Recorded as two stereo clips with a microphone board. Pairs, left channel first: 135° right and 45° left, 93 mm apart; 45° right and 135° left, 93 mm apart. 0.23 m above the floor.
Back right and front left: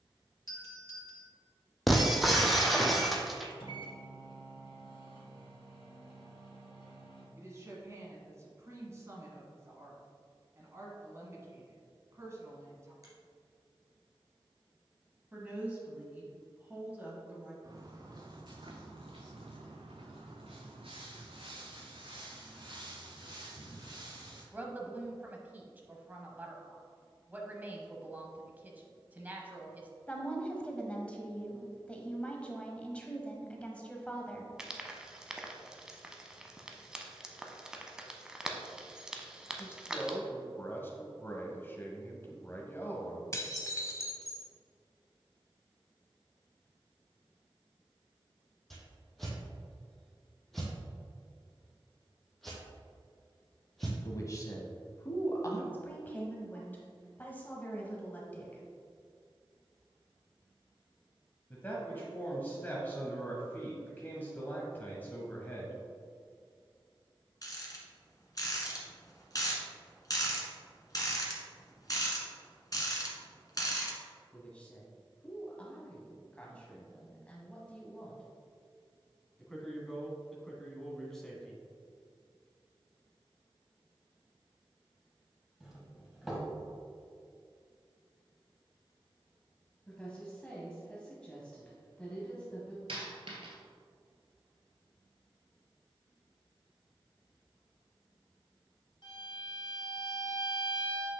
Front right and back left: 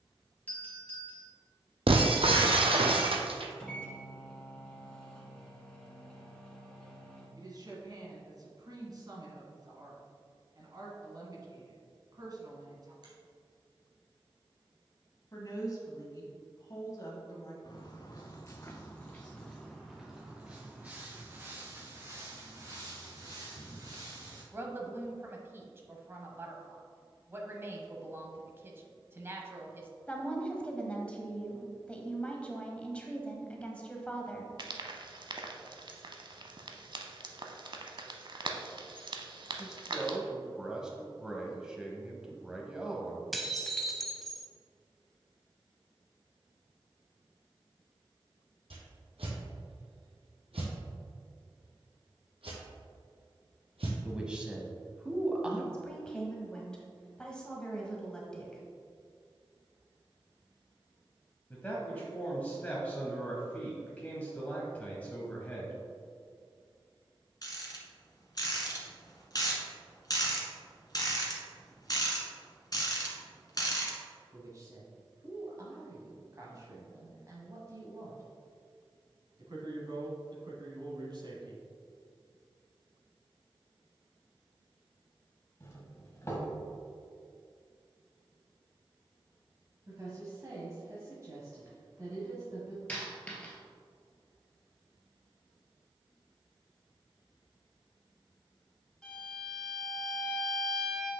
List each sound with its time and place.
0.5 s a doorbell: 110° right, 2.5 m
1.9 s breaking glass: 135° left, 0.8 m
3.5 s a microwave: 125° right, 1.8 m
7.4 s a woman speaking: 100° left, 1.8 m
13.0 s a finger snap: 95° left, 2.5 m
15.3 s a woman speaking: 20° right, 1.7 m
17.6 s footsteps: straight ahead, 1.4 m; by 24.4 s 90° left, 3 m
24.5 s a woman speaking: 100° left, 1.0 m
30.1 s a woman speaking: 90° right, 1.0 m
34.6 s frying: 130° left, 0.7 m
39.6 s a man speaking: 155° right, 1.1 m
43.3 s dishes clattering: 135° right, 0.7 m
48.7 s a whoosh: 140° left, 1.9 m
54.0 s a man speaking: 150° right, 1.3 m
55.7 s a woman speaking: 110° right, 1.4 m
61.5 s a man speaking: 95° right, 1.2 m
67.4 s a rattle: 85° right, 1.4 m
74.3 s a man speaking: 155° left, 1.3 m
79.4 s a man speaking: 145° left, 1.7 m
85.6 s a doorbell: 40° right, 1.7 m
89.9 s a woman speaking: 155° left, 1.4 m
92.9 s a dropped coin: 30° left, 1.5 m
99.0 s a violin: 125° right, 1.4 m